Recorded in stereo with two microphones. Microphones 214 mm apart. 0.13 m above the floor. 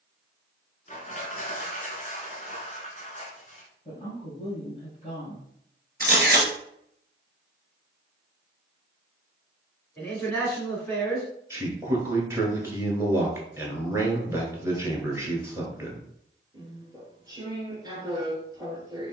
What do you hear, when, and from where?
0.9 s crushing: 30° left (ahead or behind), 1.7 m
3.9 s a woman speaking: 30° left (ahead or behind), 2 m
6.0 s a camera shutter: 50° right (ahead or behind), 1.6 m
10.0 s a man speaking: 10° left (ahead or behind), 1.9 m
11.5 s a man speaking: 10° right (ahead or behind), 1.6 m
16.5 s chewing: 20° right (ahead or behind), 1.8 m